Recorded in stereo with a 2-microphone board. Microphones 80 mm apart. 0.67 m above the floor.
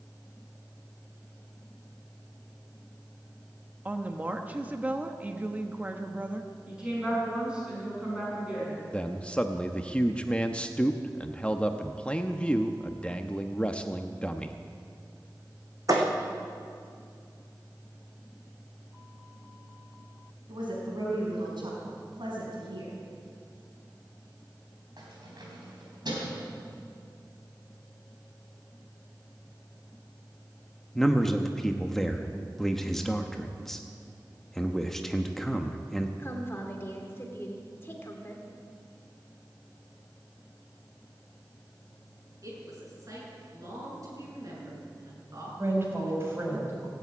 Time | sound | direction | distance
3.9 | a woman speaking | 20° right (ahead or behind) | 0.9 m
6.7 | a woman speaking | 10° right (ahead or behind) | 6 m
8.9 | a man speaking | 15° left (ahead or behind) | 0.6 m
15.9 | a thud | 50° right (ahead or behind) | 2.5 m
20.5 | a woman speaking | 85° right | 5 m
25.0 | keys jangling | 70° right (ahead or behind) | 4 m
30.9 | a man speaking | 5° left (ahead or behind) | 0.8 m
36.2 | a woman speaking | 30° left (ahead or behind) | 2.5 m
42.4 | a woman speaking | 45° right (ahead or behind) | 6.5 m
45.6 | a woman speaking | 35° right (ahead or behind) | 4.5 m